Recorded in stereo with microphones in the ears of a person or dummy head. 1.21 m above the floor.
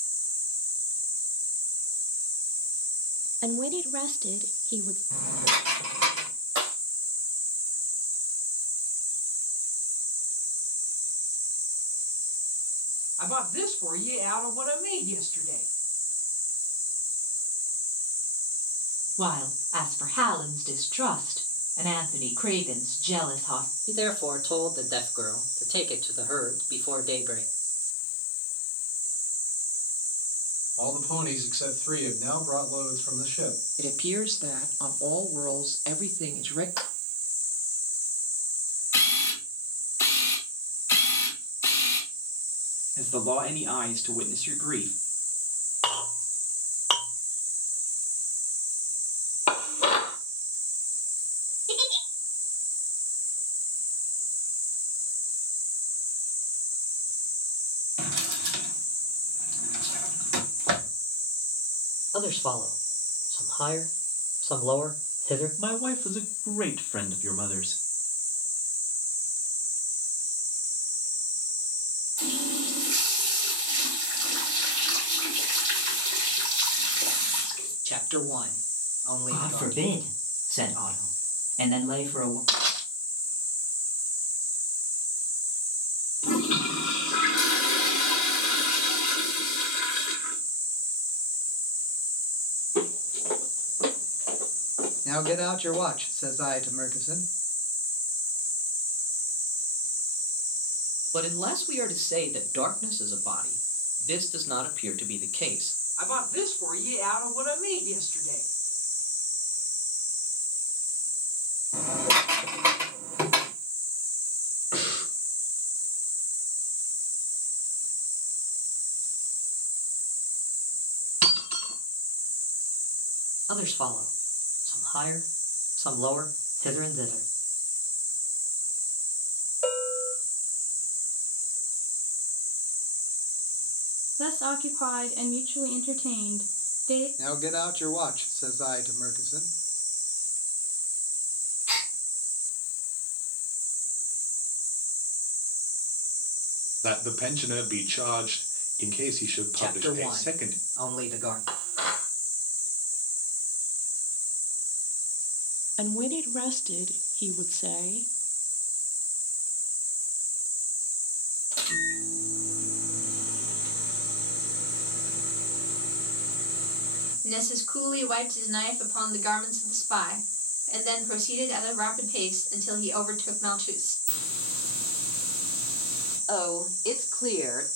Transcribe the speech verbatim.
And when it rested, he would... I bought this for you out of what I made yesterday. While, as for Hallin's distrust and Anthony Craven's jealous hostility, he therefore told the deaf girl to take it to the herd before daybreak. All the ponies except three have now brought loads from the ship. It appears that on all worlds everything is rec- Has the law any eyes to witness your grief? Others follow, some higher, some lower, hither. My wife was a great friend of your mother's. Chapter one. Only God forbid, said Otto, and then lay for a while. Now get out your watch, says I to Murchison. But unless we are to say that darkness is a body, this does not appear to be the case. I bought this for you out of what I made yesterday. Others follow, some higher, some lower, hither and thither. Thus occupied and mutually entertained, they... Now get out your watch, says I to Murchison. That the pensioner be charged in case he should publish Chapter a one. second. Only the guard. And when it rested, he would say... Nessus coolly wiped his knife upon the garments of the spy, and then proceeded at a rapid pace until he overtook Malchus. Oh, it's clear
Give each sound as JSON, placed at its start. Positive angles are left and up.
{"t": 3.4, "sound": "a woman speaking", "side_deg": -40, "distance_m": 0.5}
{"t": 5.1, "sound": "dishes clattering", "side_deg": -80, "distance_m": 2.5}
{"t": 6.5, "sound": "breaking glass", "side_deg": -65, "distance_m": 2.5}
{"t": 13.2, "sound": "a woman speaking", "side_deg": -65, "distance_m": 1.5}
{"t": 19.2, "sound": "a woman speaking", "side_deg": -20, "distance_m": 1.1}
{"t": 23.9, "sound": "a man speaking", "side_deg": -20, "distance_m": 2.0}
{"t": 30.8, "sound": "a man speaking", "side_deg": -80, "distance_m": 3.5}
{"t": 33.8, "sound": "a woman speaking", "side_deg": -55, "distance_m": 0.7}
{"t": 36.8, "sound": "a clap", "side_deg": -80, "distance_m": 2.5}
{"t": 38.9, "sound": "a camera shutter", "side_deg": 15, "distance_m": 1.6}
{"t": 43.0, "sound": "a man speaking", "side_deg": -35, "distance_m": 1.3}
{"t": 45.8, "sound": "a clink", "side_deg": 0, "distance_m": 1.5}
{"t": 49.5, "sound": "dishes clattering", "side_deg": 40, "distance_m": 1.0}
{"t": 51.7, "sound": "a giggle", "side_deg": -70, "distance_m": 2.5}
{"t": 58.0, "sound": "a drawer", "side_deg": -55, "distance_m": 1.0}
{"t": 62.1, "sound": "a man speaking", "side_deg": 15, "distance_m": 0.9}
{"t": 65.6, "sound": "a man speaking", "side_deg": 10, "distance_m": 1.1}
{"t": 72.2, "sound": "a running tap", "side_deg": -60, "distance_m": 3.5}
{"t": 77.8, "sound": "a man speaking", "side_deg": -70, "distance_m": 1.7}
{"t": 79.3, "sound": "a man speaking", "side_deg": -35, "distance_m": 3.0}
{"t": 82.5, "sound": "crushing", "side_deg": -60, "distance_m": 3.5}
{"t": 86.2, "sound": "a toilet flushing", "side_deg": 35, "distance_m": 0.7}
{"t": 92.8, "sound": "footsteps", "side_deg": -45, "distance_m": 1.7}
{"t": 95.0, "sound": "a man speaking", "side_deg": 5, "distance_m": 1.1}
{"t": 101.1, "sound": "a man speaking", "side_deg": -35, "distance_m": 1.2}
{"t": 106.0, "sound": "a woman speaking", "side_deg": -85, "distance_m": 3.5}
{"t": 111.7, "sound": "dishes clattering", "side_deg": -10, "distance_m": 1.4}
{"t": 114.7, "sound": "breathing", "side_deg": -45, "distance_m": 3.5}
{"t": 121.2, "sound": "breaking glass", "side_deg": -50, "distance_m": 4.0}
{"t": 123.5, "sound": "a man speaking", "side_deg": -85, "distance_m": 1.2}
{"t": 129.6, "sound": "a bell", "side_deg": 10, "distance_m": 1.2}
{"t": 134.2, "sound": "a woman speaking", "side_deg": -65, "distance_m": 0.6}
{"t": 137.2, "sound": "a man speaking", "side_deg": 25, "distance_m": 1.0}
{"t": 141.7, "sound": "a gasp", "side_deg": -5, "distance_m": 1.7}
{"t": 146.8, "sound": "a man speaking", "side_deg": -45, "distance_m": 0.8}
{"t": 149.6, "sound": "a man speaking", "side_deg": -70, "distance_m": 2.5}
{"t": 151.5, "sound": "dishes clattering", "side_deg": -70, "distance_m": 1.2}
{"t": 155.8, "sound": "a woman speaking", "side_deg": 40, "distance_m": 0.6}
{"t": 161.5, "sound": "a microwave", "side_deg": -45, "distance_m": 2.5}
{"t": 167.2, "sound": "a woman speaking", "side_deg": -75, "distance_m": 2.5}
{"t": 174.1, "sound": "a hiss", "side_deg": -80, "distance_m": 1.7}
{"t": 176.3, "sound": "a woman speaking", "side_deg": 20, "distance_m": 0.8}